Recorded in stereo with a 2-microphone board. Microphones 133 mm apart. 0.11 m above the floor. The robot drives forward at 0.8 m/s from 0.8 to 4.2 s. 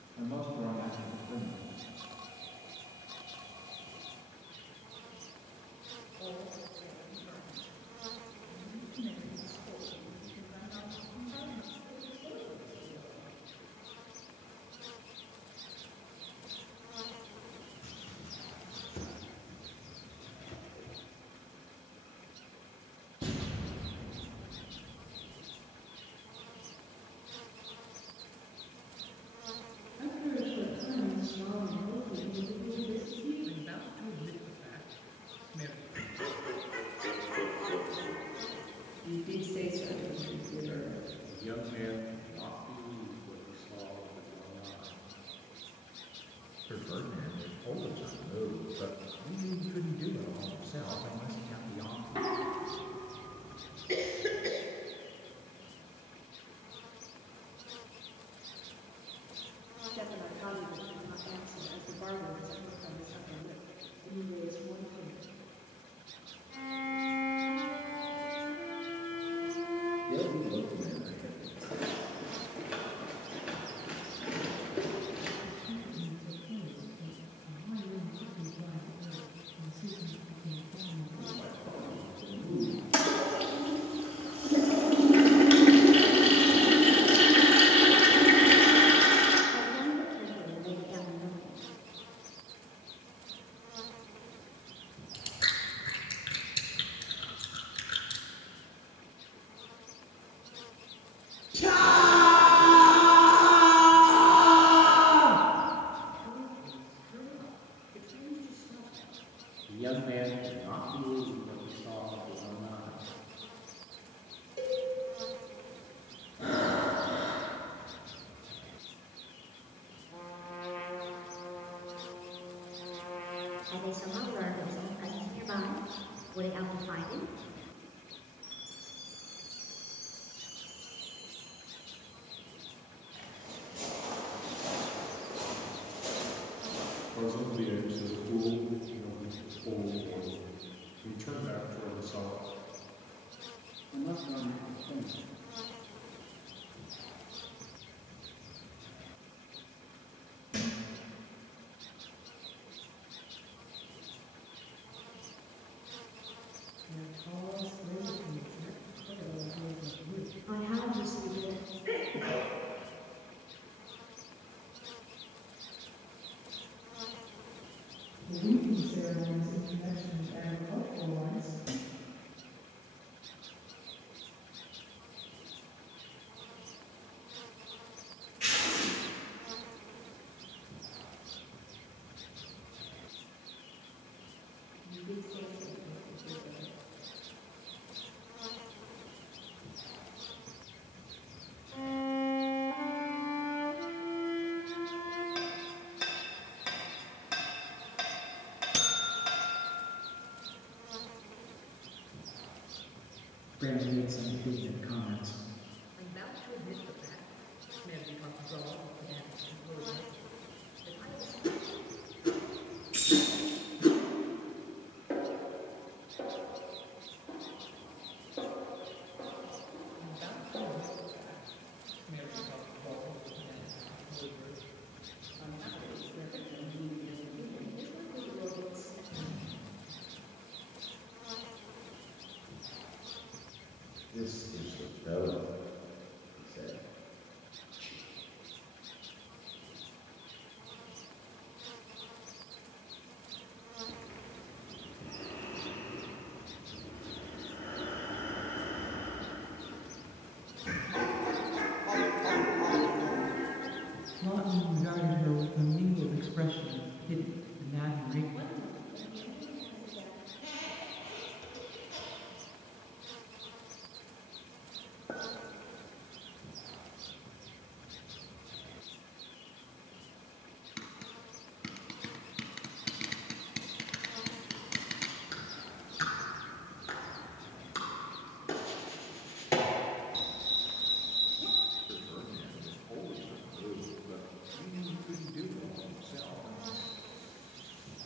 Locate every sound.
0.2 s a man speaking: 55° right (ahead or behind), 2.5 m; by 1.7 s 45° right (ahead or behind), 2.5 m
6.0 s a woman speaking: 20° left (ahead or behind), 1.5 m
11.8 s a man speaking: 40° right (ahead or behind), 3 m
17.8 s chopping: 45° left (ahead or behind), 1.7 m
23.2 s an explosion: 40° right (ahead or behind), 1.3 m
30.0 s a woman speaking: 35° right (ahead or behind), 2.0 m
33.5 s a man speaking: 10° right (ahead or behind), 1.2 m
35.9 s laughter: 5° left (ahead or behind), 1.2 m
39.0 s a woman speaking: centre (ahead or behind), 2.0 m
41.3 s a man speaking: centre (ahead or behind), 1.3 m
46.7 s a man speaking: 20° left (ahead or behind), 1.1 m
52.1 s knocking: 35° right (ahead or behind), 1.5 m
53.9 s a cough: 25° right (ahead or behind), 1.4 m
59.9 s a woman speaking: 40° right (ahead or behind), 1.4 m
66.5 s a violin: 80° right, 2 m
70.1 s a man speaking: 25° right (ahead or behind), 1.7 m
71.6 s a rattle: 10° right (ahead or behind), 1.4 m
75.4 s a woman speaking: 25° right (ahead or behind), 1.6 m
81.2 s a man speaking: 20° right (ahead or behind), 2 m
82.9 s a toilet flushing: 50° right (ahead or behind), 0.9 m
89.5 s a woman speaking: 5° left (ahead or behind), 1.1 m
95.1 s chewing: 35° left (ahead or behind), 0.8 m
101.5 s a scream: 45° left (ahead or behind), 1.6 m
106.2 s a woman speaking: 20° right (ahead or behind), 1.5 m
109.7 s a man speaking: 35° right (ahead or behind), 1.4 m
114.6 s a cowbell: 35° right (ahead or behind), 1.6 m
116.4 s breathing: 55° left (ahead or behind), 2.5 m
120.1 s a trumpet: 15° left (ahead or behind), 0.7 m
123.7 s a woman speaking: 20° right (ahead or behind), 1.1 m
128.4 s a chime: 45° left (ahead or behind), 1.5 m
133.2 s footsteps: 85° right, 2 m; by 137.0 s 60° right (ahead or behind), 6 m
137.1 s a man speaking: 5° left (ahead or behind), 1.9 m
143.9 s a man speaking: 45° left (ahead or behind), 2 m
150.5 s a thud: 75° right (ahead or behind), 2.5 m
156.9 s a woman speaking: 10° right (ahead or behind), 1.1 m
160.5 s a woman speaking: 25° right (ahead or behind), 1.4 m
161.8 s a sneeze: 25° right (ahead or behind), 1.1 m
168.3 s a woman speaking: 50° right (ahead or behind), 2.5 m
171.7 s a thud: 60° right (ahead or behind), 1.4 m
178.4 s tearing paper: 60° right (ahead or behind), 2.5 m
184.8 s a woman speaking: 50° left (ahead or behind), 2.5 m
191.7 s a violin: 20° left (ahead or behind), 0.9 m
195.3 s hammering: 5° right (ahead or behind), 2 m
198.7 s a buzzer: 65° right (ahead or behind), 0.6 m
203.6 s a man speaking: 25° left (ahead or behind), 1.8 m
206.0 s a man speaking: 15° left (ahead or behind), 1.1 m
211.4 s a whoosh: 35° left (ahead or behind), 1.3 m
212.9 s keys jangling: 50° right (ahead or behind), 1.3 m
215.1 s a snare drum: 10° right (ahead or behind), 2 m
220.0 s a man speaking: 35° right (ahead or behind), 1.7 m
225.4 s a woman speaking: 50° right (ahead or behind), 2 m
229.1 s an explosion: 35° right (ahead or behind), 1.5 m
234.1 s a man speaking: 25° left (ahead or behind), 1.6 m
237.8 s whispering: 5° left (ahead or behind), 1.4 m
243.9 s breathing: 20° left (ahead or behind), 0.8 m
250.6 s laughter: 20° right (ahead or behind), 2.5 m
254.2 s a woman speaking: 10° right (ahead or behind), 1.2 m
258.3 s a woman speaking: 40° left (ahead or behind), 2.5 m
260.3 s a squeak: 60° left (ahead or behind), 2 m
265.1 s a clink: 10° left (ahead or behind), 1.3 m
270.8 s tapping: 5° left (ahead or behind), 0.8 m
275.3 s a clap: 25° left (ahead or behind), 1.5 m
280.1 s a dog barking: 50° right (ahead or behind), 0.9 m
281.9 s a man speaking: centre (ahead or behind), 1.5 m
286.7 s a running tap: 55° right (ahead or behind), 2.5 m